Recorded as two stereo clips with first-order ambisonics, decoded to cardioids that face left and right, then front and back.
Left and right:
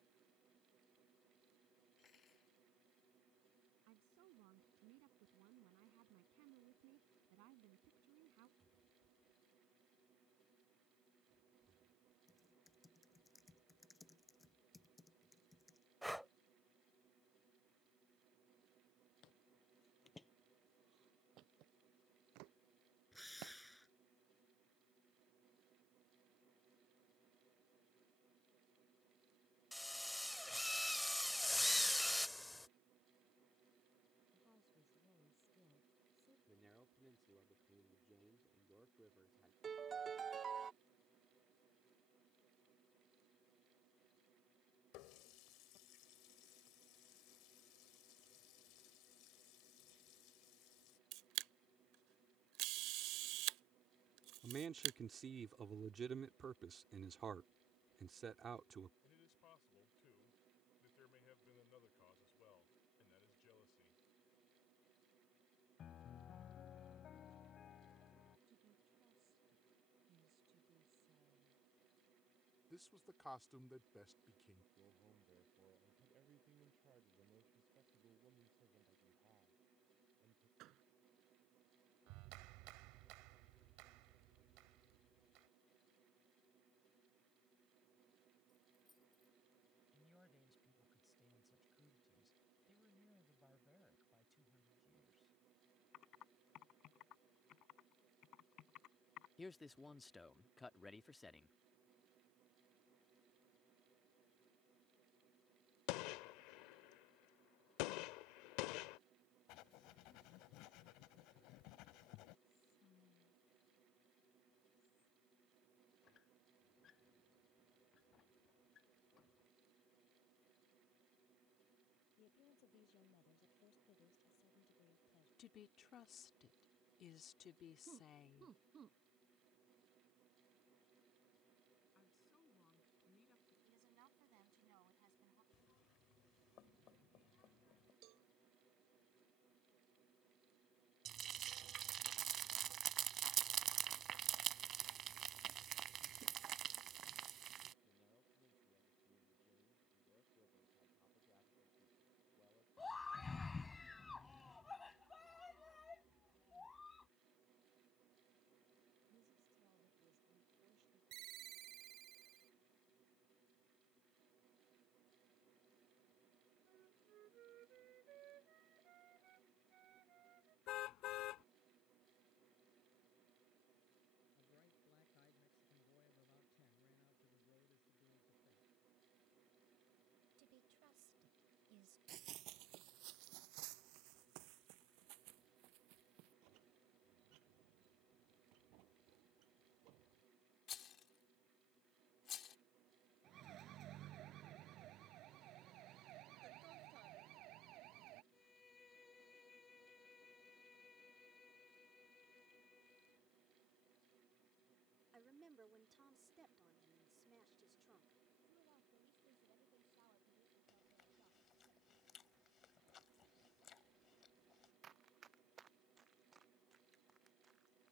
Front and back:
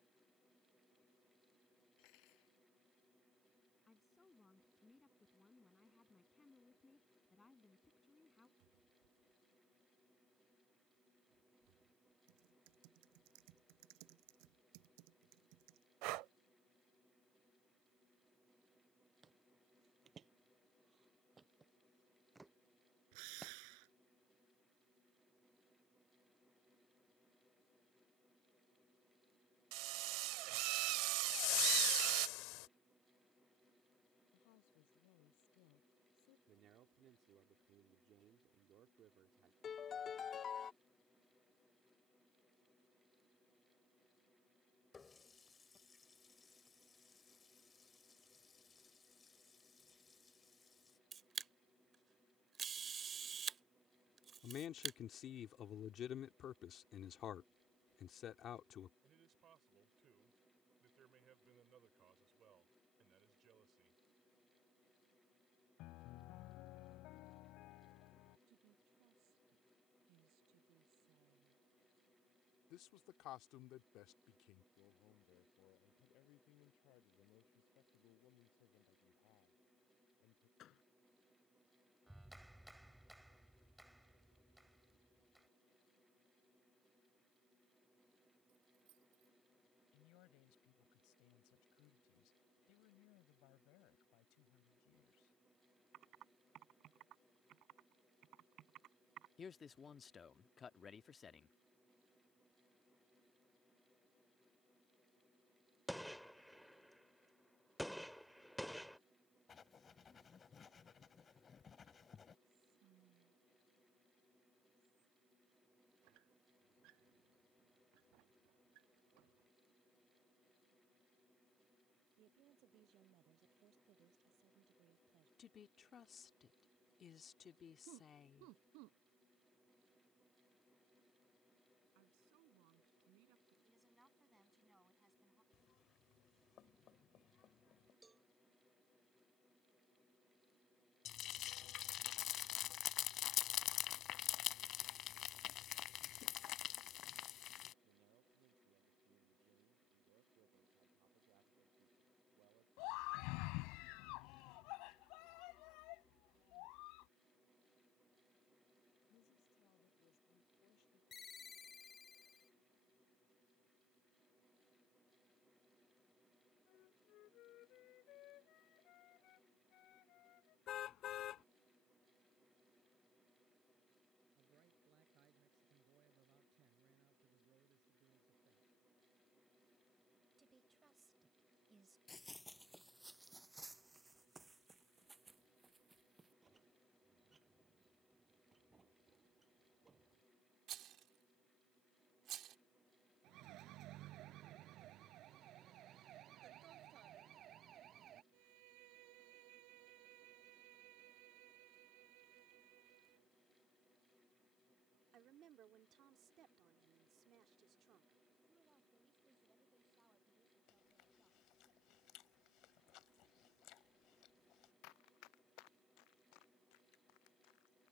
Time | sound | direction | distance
2.0 | cutlery clinking | 25° left | ?
3.9 | a woman speaking | 80° right | ?
8.6 | a cupboard door | 165° right | ?
12.3 | typing on a keyboard | 170° left | ?
16.0 | breathing | straight behind | ?
19.2 | footsteps | 115° left | ?
23.1 | a drill | 175° left | ?
29.7 | a drill | 175° left | ?
31.3 | a whoosh | 5° left | ?
34.3 | a woman speaking | 5° left | ?
36.5 | a man speaking | 170° right | ?
39.6 | a piano | 45° right | ?
44.9 | a running tap | 75° left | ?
51.1 | a camera shutter | 115° right | ?
54.4 | a man speaking | 35° right | ?
59.0 | a man speaking | 130° left | ?
65.8 | a piano | 35° left | ?
68.5 | a woman speaking | 145° right | ?
72.7 | a man speaking | straight ahead | ?
74.7 | a man speaking | 35° right | ?
80.6 | a door slam | 50° right | ?
82.1 | a clap | 95° right | ?
88.5 | keys jangling | 175° left | ?
89.9 | a man speaking | 5° left | ?
95.9 | typing on a keyboard | 135° left | ?
99.4 | a man speaking | 30° left | ?
105.9 | a gunshot | 90° left | ?
109.5 | writing | 70° left | ?
112.5 | whispering | 140° left | ?
116.0 | a squeak | 150° left | ?
122.2 | a woman speaking | 135° left | ?
125.4 | a woman speaking | 55° left | ?
127.9 | laughter | 155° right | ?
131.9 | a woman speaking | 160° left | ?
133.7 | a woman speaking | 95° right | ?
135.5 | knocking | 50° left | ?
138.0 | a cowbell | 105° right | ?
141.1 | frying | 40° right | ?
147.8 | a man speaking | 160° left | ?
152.8 | a scream | 15° left | ?
159.1 | a woman speaking | 45° right | ?
161.1 | a ringtone | 65° right | ?
166.7 | a flute | 40° right | ?
170.7 | a car horn | 50° left | ?
174.3 | a man speaking | 130° left | ?
180.4 | a woman speaking | 105° right | ?
182.1 | running footsteps | 70° right | ?
186.4 | a squeak | 105° right | ?
190.7 | a rattle | 140° left | ?
193.2 | a siren | 140° right | ?
198.3 | a violin | 165° left | ?
205.1 | a woman speaking | 155° right | ?
208.4 | a woman speaking | 100° right | ?
210.7 | chewing | 30° left | ?
214.8 | running footsteps | 25° right | ?